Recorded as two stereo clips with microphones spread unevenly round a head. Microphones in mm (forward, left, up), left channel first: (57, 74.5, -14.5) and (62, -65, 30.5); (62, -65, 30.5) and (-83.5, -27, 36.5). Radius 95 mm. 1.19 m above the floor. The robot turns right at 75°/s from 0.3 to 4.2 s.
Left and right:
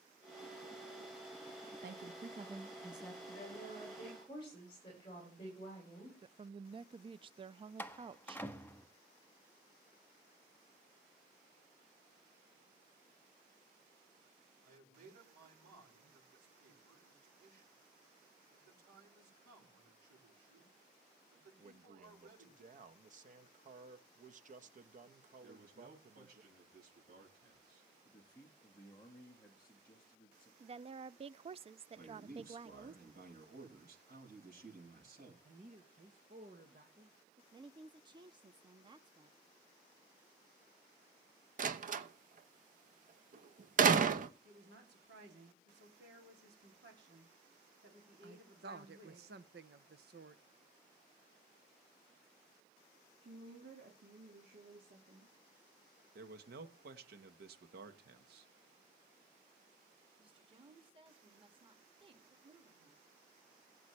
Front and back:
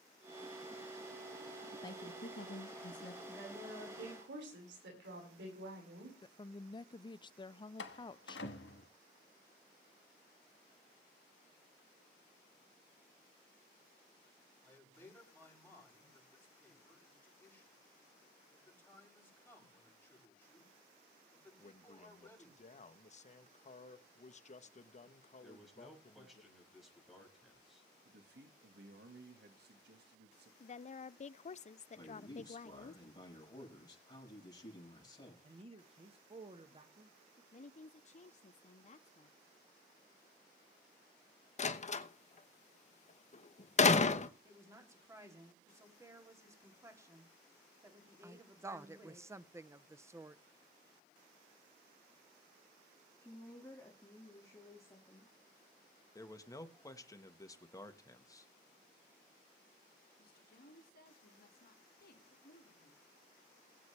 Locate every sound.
1.8 s a woman speaking: 70° right, 1.2 m; by 3.1 s 25° left, 1.2 m
3.2 s a woman speaking: 90° left, 8 m; by 6.1 s 160° left, 8 m
6.2 s a woman speaking: 30° right, 0.5 m
7.8 s a door slam: 10° left, 1.2 m
14.6 s a man speaking: 90° right, 8 m
21.6 s a man speaking: 60° right, 1.1 m
25.4 s a man speaking: 105° right, 6 m
28.1 s a man speaking: 175° left, 1.8 m
30.6 s a woman speaking: 30° right, 0.5 m
32.0 s a man speaking: 80° right, 5.5 m
35.4 s a man speaking: 145° right, 1.3 m
37.5 s a woman speaking: 20° right, 0.8 m
41.6 s a door slam: 60° right, 1.1 m
44.4 s a woman speaking: 125° right, 3 m
48.2 s a woman speaking: 125° right, 0.9 m
53.2 s a woman speaking: 85° right, 2 m
56.1 s a man speaking: 85° right, 1.5 m
60.2 s a woman speaking: 35° right, 2.5 m